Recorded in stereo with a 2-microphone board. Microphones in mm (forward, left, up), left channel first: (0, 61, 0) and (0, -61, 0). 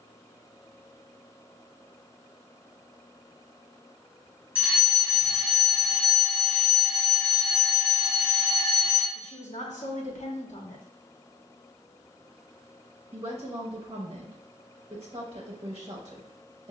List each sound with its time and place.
4.5 s a fire alarm: 10° right (ahead or behind), 1.7 m
9.2 s a woman speaking: 75° left (ahead or behind), 1.2 m
13.1 s a woman speaking: 40° right (ahead or behind), 1.0 m